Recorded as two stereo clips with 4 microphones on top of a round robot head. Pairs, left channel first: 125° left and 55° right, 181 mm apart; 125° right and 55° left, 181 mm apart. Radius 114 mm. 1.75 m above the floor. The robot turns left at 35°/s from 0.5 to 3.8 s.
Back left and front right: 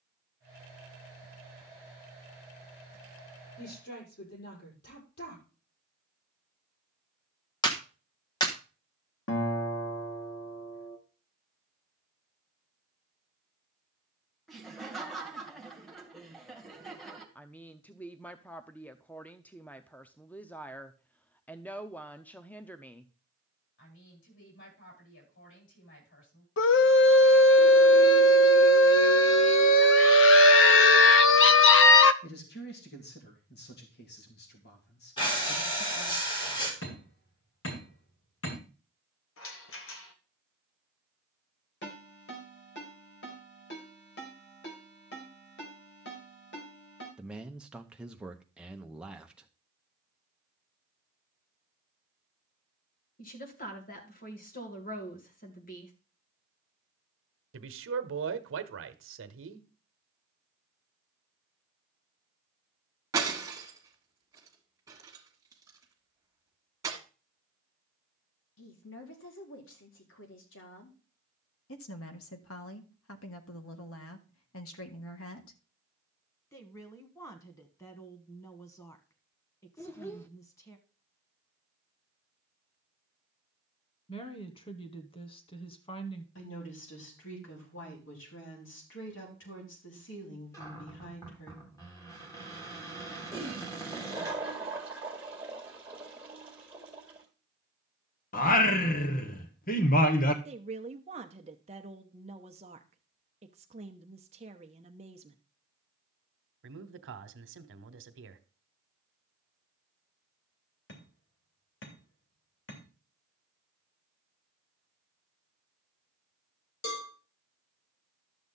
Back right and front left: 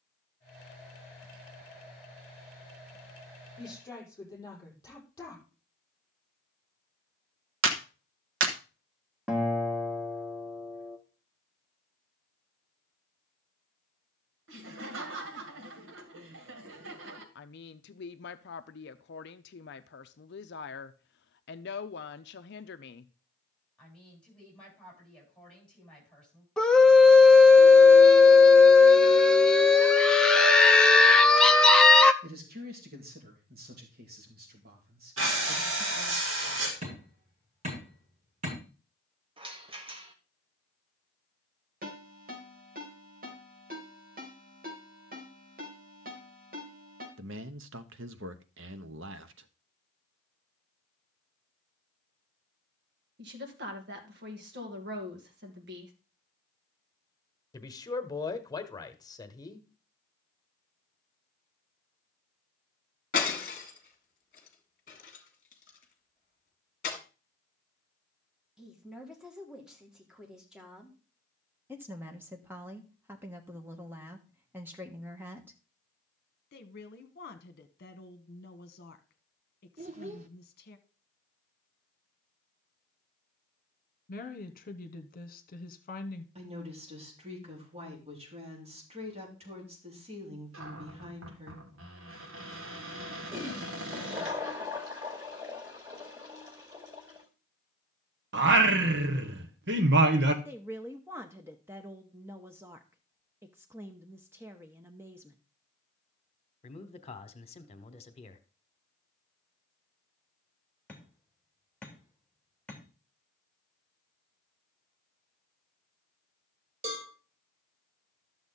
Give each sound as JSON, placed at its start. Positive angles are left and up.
{"t": 3.6, "sound": "a woman speaking", "azimuth_deg": 170, "distance_m": 6.0}
{"t": 7.6, "sound": "a clap", "azimuth_deg": 60, "distance_m": 1.2}
{"t": 9.3, "sound": "a guitar", "azimuth_deg": 140, "distance_m": 1.8}
{"t": 14.5, "sound": "laughter", "azimuth_deg": 40, "distance_m": 2.0}
{"t": 17.4, "sound": "a woman speaking", "azimuth_deg": -150, "distance_m": 0.5}
{"t": 23.8, "sound": "a woman speaking", "azimuth_deg": 145, "distance_m": 9.0}
{"t": 26.6, "sound": "a scream", "azimuth_deg": 145, "distance_m": 0.8}
{"t": 32.2, "sound": "a man speaking", "azimuth_deg": 90, "distance_m": 2.0}
{"t": 35.2, "sound": "breathing", "azimuth_deg": 60, "distance_m": 3.5}
{"t": 36.8, "sound": "hammering", "azimuth_deg": 105, "distance_m": 7.5}
{"t": 39.4, "sound": "a rattle", "azimuth_deg": 115, "distance_m": 1.4}
{"t": 41.8, "sound": "a ringtone", "azimuth_deg": 95, "distance_m": 4.5}
{"t": 47.2, "sound": "a man speaking", "azimuth_deg": 35, "distance_m": 0.8}
{"t": 53.2, "sound": "a woman speaking", "azimuth_deg": 85, "distance_m": 2.5}
{"t": 57.5, "sound": "a man speaking", "azimuth_deg": -55, "distance_m": 1.1}
{"t": 63.1, "sound": "breaking glass", "azimuth_deg": -115, "distance_m": 1.4}
{"t": 68.6, "sound": "a woman speaking", "azimuth_deg": 140, "distance_m": 2.5}
{"t": 71.7, "sound": "a woman speaking", "azimuth_deg": 130, "distance_m": 1.4}
{"t": 76.5, "sound": "a woman speaking", "azimuth_deg": -160, "distance_m": 1.2}
{"t": 79.8, "sound": "a child speaking", "azimuth_deg": 60, "distance_m": 0.6}
{"t": 84.1, "sound": "a woman speaking", "azimuth_deg": -170, "distance_m": 1.4}
{"t": 86.3, "sound": "a woman speaking", "azimuth_deg": 110, "distance_m": 4.5}
{"t": 90.5, "sound": "a cupboard door", "azimuth_deg": 55, "distance_m": 2.5}
{"t": 93.3, "sound": "a toilet flushing", "azimuth_deg": 20, "distance_m": 1.5}
{"t": 98.3, "sound": "singing", "azimuth_deg": 80, "distance_m": 1.0}
{"t": 100.5, "sound": "a woman speaking", "azimuth_deg": -20, "distance_m": 0.8}
{"t": 106.6, "sound": "a man speaking", "azimuth_deg": -70, "distance_m": 1.2}
{"t": 110.9, "sound": "hammering", "azimuth_deg": 150, "distance_m": 2.5}
{"t": 116.8, "sound": "a cowbell", "azimuth_deg": 110, "distance_m": 3.5}